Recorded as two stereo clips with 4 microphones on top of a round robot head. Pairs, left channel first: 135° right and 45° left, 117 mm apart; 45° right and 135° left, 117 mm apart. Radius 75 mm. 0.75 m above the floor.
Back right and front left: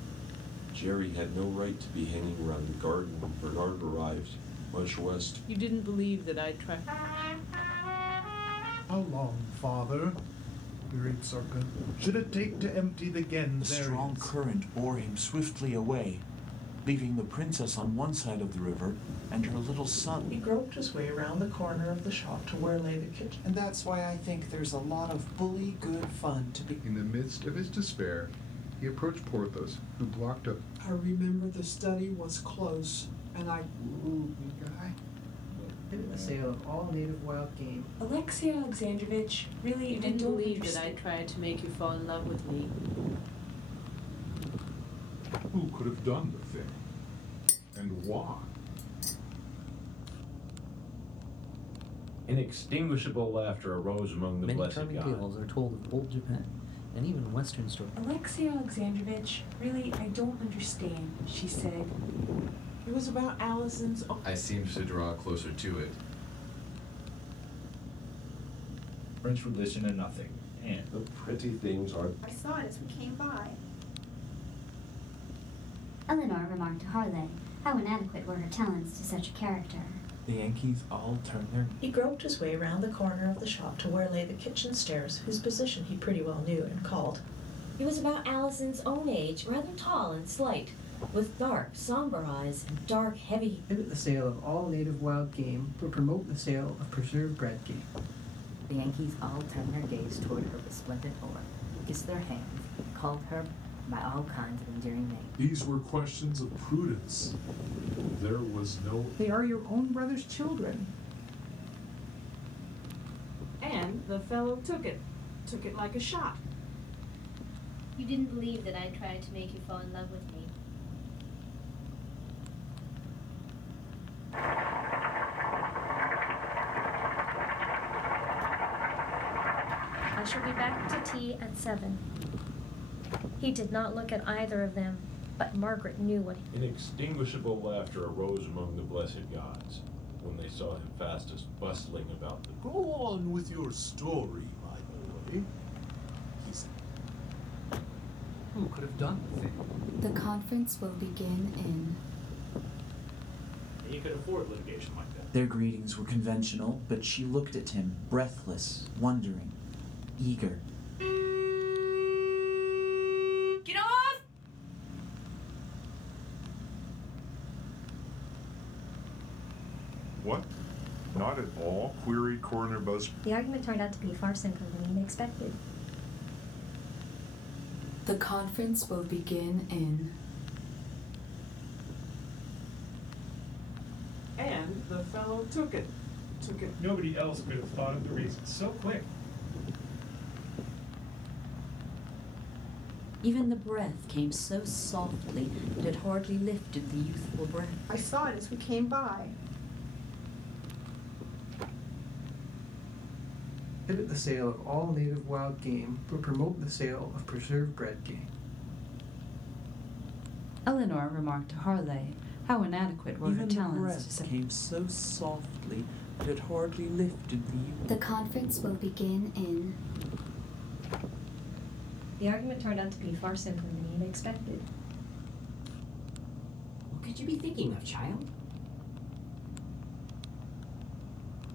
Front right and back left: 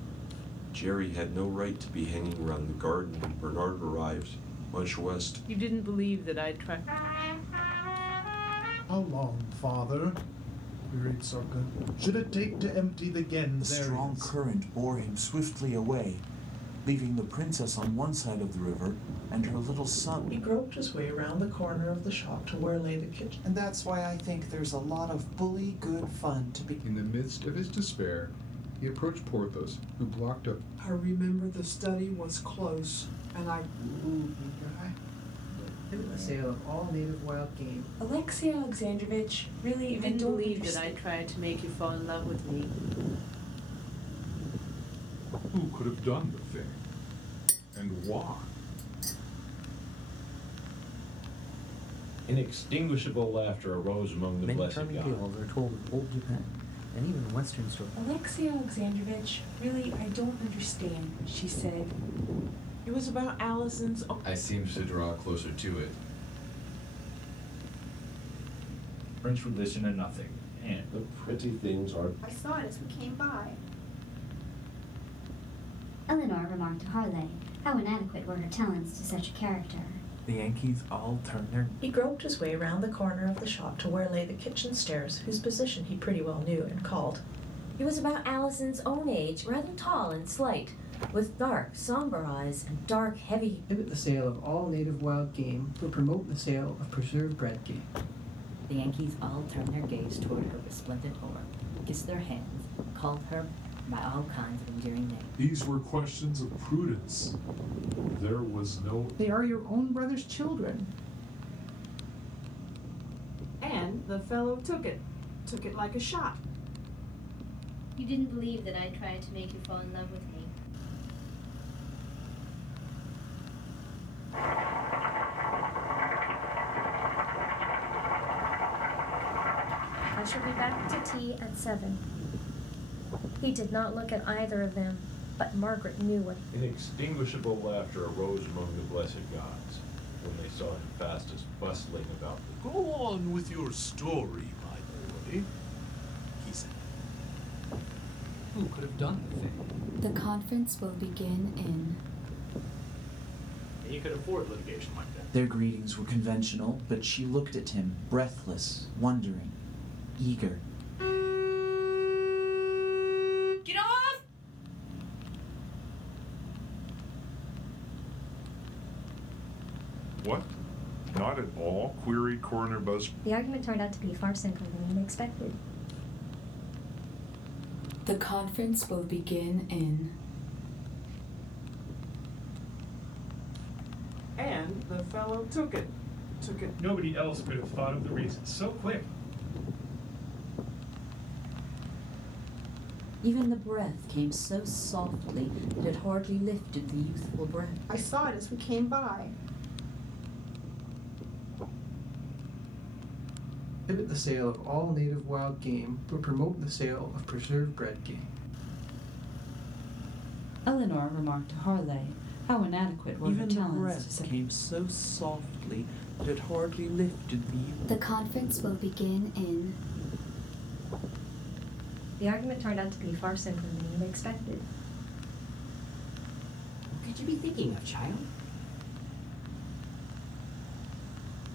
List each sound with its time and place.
0.7 s a man speaking: 45° left, 0.8 m
5.5 s a woman speaking: 120° right, 0.5 m
6.9 s a trumpet: 35° right, 0.9 m
8.9 s a man speaking: 70° right, 0.6 m
13.6 s a man speaking: 120° left, 0.6 m
20.3 s a woman speaking: 35° right, 1.4 m
23.4 s a woman speaking: 175° right, 1.0 m
26.8 s a man speaking: 30° right, 0.7 m
30.8 s a woman speaking: 120° right, 1.2 m
33.8 s a man speaking: 100° left, 1.0 m
35.9 s a man speaking: 80° left, 0.9 m
38.0 s a woman speaking: 110° right, 1.5 m
39.9 s a woman speaking: 165° right, 0.8 m
45.5 s a man speaking: 15° left, 0.6 m
47.5 s tapping: 135° right, 0.6 m
52.3 s a man speaking: 20° right, 1.3 m
54.4 s a man speaking: 110° right, 0.5 m
58.0 s a woman speaking: 120° left, 1.3 m
62.9 s a woman speaking: 125° right, 0.8 m
64.2 s a man speaking: 40° right, 1.7 m
69.2 s a man speaking: 125° right, 1.4 m
70.9 s a man speaking: 155° left, 1.2 m
72.2 s a woman speaking: 100° right, 1.2 m
76.1 s a woman speaking: 40° right, 1.6 m
80.3 s a man speaking: 20° left, 0.7 m
81.8 s a woman speaking: 120° right, 1.2 m
87.8 s a woman speaking: 20° left, 1.1 m
93.7 s a man speaking: 20° right, 1.3 m
98.7 s a man speaking: 110° left, 0.6 m
105.4 s a man speaking: 95° right, 1.2 m
109.2 s a woman speaking: 95° left, 0.5 m
113.6 s a woman speaking: 5° right, 1.2 m
118.0 s a woman speaking: 45° right, 1.8 m
124.3 s boiling: 60° right, 1.5 m
130.2 s a woman speaking: 60° right, 0.6 m
136.5 s a man speaking: 5° left, 1.1 m
142.6 s a man speaking: 35° left, 0.5 m
148.5 s a man speaking: 80° right, 0.7 m
150.0 s a woman speaking: 95° left, 0.6 m
153.8 s a man speaking: 50° left, 1.1 m
155.3 s a man speaking: 95° left, 0.6 m
161.0 s a violin: 20° left, 0.7 m
163.7 s a shout: 40° right, 1.7 m
170.2 s a man speaking: 80° left, 0.5 m
173.2 s a woman speaking: 90° right, 0.7 m
178.1 s a woman speaking: 75° right, 1.3 m
184.4 s a woman speaking: 135° right, 0.9 m
186.8 s a man speaking: 55° left, 1.4 m
193.2 s a woman speaking: 135° left, 0.7 m
197.9 s a woman speaking: 90° left, 1.0 m
203.9 s a man speaking: 105° left, 1.0 m
210.7 s a woman speaking: 45° right, 0.8 m
213.2 s a woman speaking: 5° left, 0.6 m
217.9 s a woman speaking: 85° right, 0.8 m
222.2 s a woman speaking: 60° left, 0.9 m
226.9 s a woman speaking: straight ahead, 1.1 m